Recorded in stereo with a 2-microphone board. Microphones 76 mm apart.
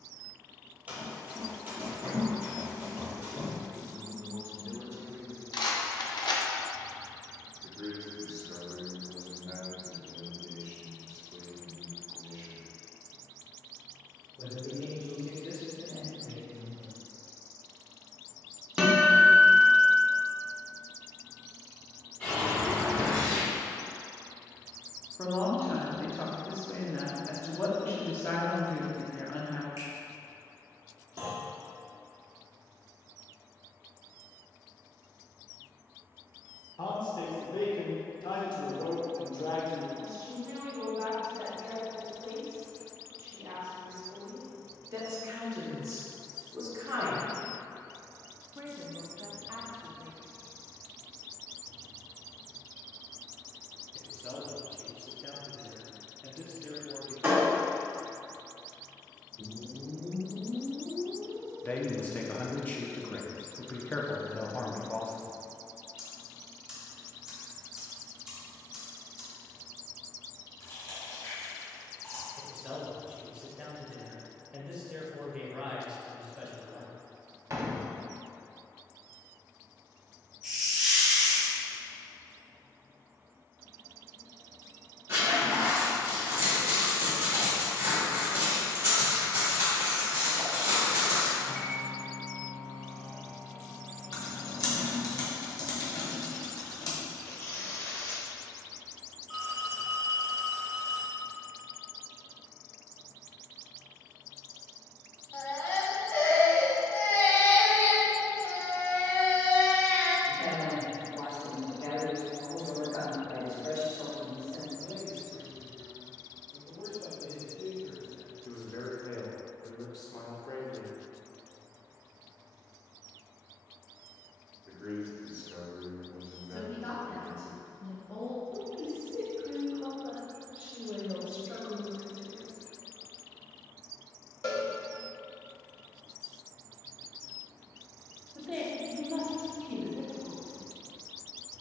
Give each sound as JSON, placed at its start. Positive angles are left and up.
{"t": 0.9, "sound": "running footsteps", "side_deg": -25, "distance_m": 1.8}
{"t": 3.7, "sound": "a man speaking", "side_deg": -40, "distance_m": 0.7}
{"t": 5.5, "sound": "a rattle", "side_deg": 75, "distance_m": 0.5}
{"t": 7.6, "sound": "a man speaking", "side_deg": -50, "distance_m": 0.9}
{"t": 14.4, "sound": "a man speaking", "side_deg": 60, "distance_m": 1.3}
{"t": 18.8, "sound": "a guitar", "side_deg": -10, "distance_m": 0.9}
{"t": 22.2, "sound": "a whoosh", "side_deg": 25, "distance_m": 1.7}
{"t": 25.2, "sound": "a woman speaking", "side_deg": 30, "distance_m": 0.7}
{"t": 29.8, "sound": "a finger snap", "side_deg": -60, "distance_m": 1.5}
{"t": 31.2, "sound": "a clunk", "side_deg": -40, "distance_m": 0.9}
{"t": 36.8, "sound": "a man speaking", "side_deg": 80, "distance_m": 0.9}
{"t": 40.0, "sound": "a woman speaking", "side_deg": -80, "distance_m": 1.7}
{"t": 44.9, "sound": "a woman speaking", "side_deg": -55, "distance_m": 0.9}
{"t": 48.5, "sound": "a woman speaking", "side_deg": -40, "distance_m": 0.6}
{"t": 53.9, "sound": "a man speaking", "side_deg": 25, "distance_m": 0.7}
{"t": 57.2, "sound": "a thud", "side_deg": -35, "distance_m": 1.4}
{"t": 59.4, "sound": "a whoosh", "side_deg": -40, "distance_m": 1.5}
{"t": 61.6, "sound": "a man speaking", "side_deg": 25, "distance_m": 0.5}
{"t": 66.0, "sound": "ticking", "side_deg": -10, "distance_m": 1.2}
{"t": 70.6, "sound": "crushing", "side_deg": 40, "distance_m": 1.7}
{"t": 72.4, "sound": "a man speaking", "side_deg": -15, "distance_m": 1.1}
{"t": 77.5, "sound": "a door slam", "side_deg": -45, "distance_m": 0.5}
{"t": 80.4, "sound": "a hiss", "side_deg": -10, "distance_m": 1.5}
{"t": 85.1, "sound": "a zipper", "side_deg": -45, "distance_m": 1.6}
{"t": 91.4, "sound": "a microwave", "side_deg": 15, "distance_m": 0.5}
{"t": 94.1, "sound": "typing on a keyboard", "side_deg": 60, "distance_m": 0.9}
{"t": 97.2, "sound": "tearing paper", "side_deg": 30, "distance_m": 0.6}
{"t": 99.3, "sound": "a phone ringing", "side_deg": 0, "distance_m": 0.8}
{"t": 105.3, "sound": "a baby crying", "side_deg": 30, "distance_m": 0.6}
{"t": 110.3, "sound": "a man speaking", "side_deg": 75, "distance_m": 1.7}
{"t": 114.7, "sound": "a man speaking", "side_deg": 85, "distance_m": 1.5}
{"t": 118.5, "sound": "a man speaking", "side_deg": 60, "distance_m": 0.7}
{"t": 124.7, "sound": "a man speaking", "side_deg": -30, "distance_m": 0.8}
{"t": 126.5, "sound": "a woman speaking", "side_deg": 35, "distance_m": 0.6}
{"t": 128.5, "sound": "a woman speaking", "side_deg": -20, "distance_m": 1.0}
{"t": 134.4, "sound": "a cowbell", "side_deg": 50, "distance_m": 0.8}
{"t": 138.3, "sound": "a woman speaking", "side_deg": -5, "distance_m": 1.1}